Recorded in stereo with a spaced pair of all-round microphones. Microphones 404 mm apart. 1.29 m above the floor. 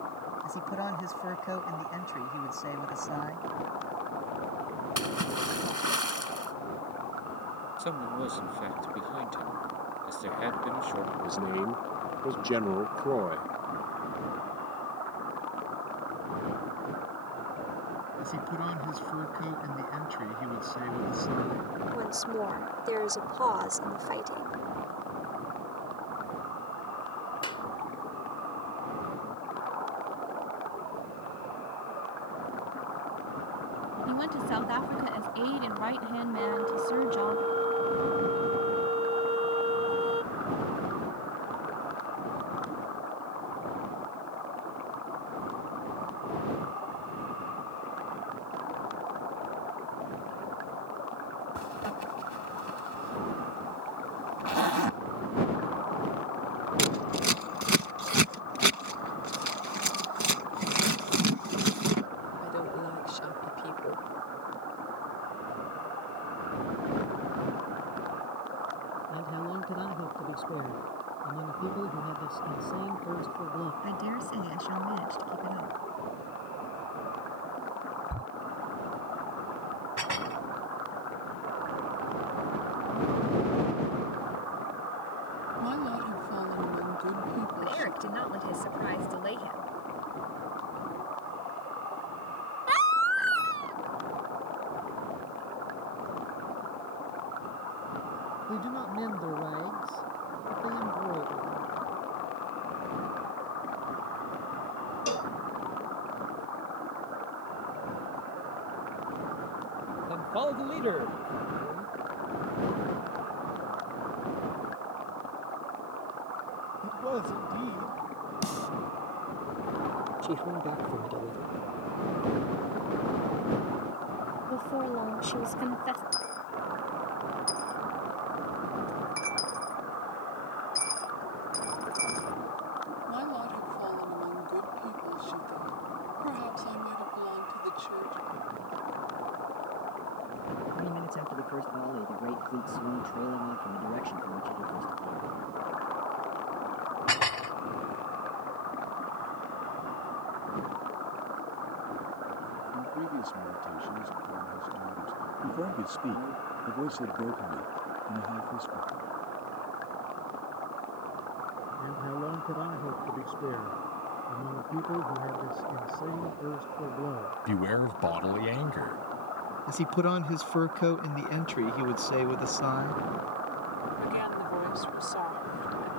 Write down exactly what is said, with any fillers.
As he put on his fur coat in the entry, he would say with a sigh, Someone was, in fact, behind him, as there had been a short... His name was General Croy. As he put on his fur coat in the entry, he would say with a sigh, Once more, there is a pause in the fighting. He went to South Africa as aide and right-hand man to Sir John. Among people who had this insane thirst for blood. I dare say I shall manage to keep it up. My lot had fallen among good people. But Eric did not let his surprise delay him. They do not mend their rags, but they embroider them. Then follow the leader. It was indeed. She hung back from it a little. Before long, she was confessed. After the first volley, the great fleet swung trailing off in the direction from which it had first appeared. In previous meditations upon his daughters, before I could speak, the voice had broken me in a half whisper. And how long could I hope to be spared among the people who had this insane thirst for blood? Beware of bodily anger. As he put on his fur coat in the entry, he would say with a sigh, Again the voice was soft and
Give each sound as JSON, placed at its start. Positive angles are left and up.
{"t": 0.4, "sound": "a man speaking", "side_deg": 5}
{"t": 5.0, "sound": "a splash", "side_deg": -50}
{"t": 7.8, "sound": "a man speaking", "side_deg": -25}
{"t": 11.2, "sound": "a man speaking", "side_deg": -10}
{"t": 18.2, "sound": "a man speaking", "side_deg": -30}
{"t": 21.9, "sound": "a woman speaking", "side_deg": -10}
{"t": 27.4, "sound": "a clap", "side_deg": 10}
{"t": 34.1, "sound": "a woman speaking", "side_deg": -60}
{"t": 36.4, "sound": "a flute", "side_deg": -15}
{"t": 51.5, "sound": "a zipper", "side_deg": -75}
{"t": 56.8, "sound": "scissors", "side_deg": -45}
{"t": 62.4, "sound": "a woman speaking", "side_deg": 40}
{"t": 69.1, "sound": "a man speaking", "side_deg": 10}
{"t": 73.8, "sound": "a woman speaking", "side_deg": -60}
{"t": 78.1, "sound": "a thud", "side_deg": -25}
{"t": 80.0, "sound": "dishes clattering", "side_deg": -70}
{"t": 85.6, "sound": "a woman speaking", "side_deg": -70}
{"t": 87.6, "sound": "a woman speaking", "side_deg": 30}
{"t": 92.7, "sound": "a baby crying", "side_deg": -35}
{"t": 98.5, "sound": "a man speaking", "side_deg": 10}
{"t": 105.1, "sound": "a cowbell", "side_deg": 45}
{"t": 110.1, "sound": "a man speaking", "side_deg": -15}
{"t": 116.8, "sound": "a man speaking", "side_deg": -10}
{"t": 118.4, "sound": "a snare drum", "side_deg": 75}
{"t": 120.2, "sound": "a man speaking", "side_deg": -15}
{"t": 124.5, "sound": "a woman speaking", "side_deg": 20}
{"t": 126.1, "sound": "a dropped coin", "side_deg": -30}
{"t": 133.1, "sound": "a woman speaking", "side_deg": -85}
{"t": 140.8, "sound": "a man speaking", "side_deg": 35}
{"t": 147.1, "sound": "dishes clattering", "side_deg": 65}
{"t": 152.7, "sound": "a man speaking", "side_deg": -55}
{"t": 155.4, "sound": "a man speaking", "side_deg": -15}
{"t": 161.8, "sound": "a man speaking", "side_deg": 10}
{"t": 167.5, "sound": "a man speaking", "side_deg": 65}
{"t": 169.7, "sound": "a man speaking", "side_deg": 45}
{"t": 174.0, "sound": "a woman speaking", "side_deg": 85}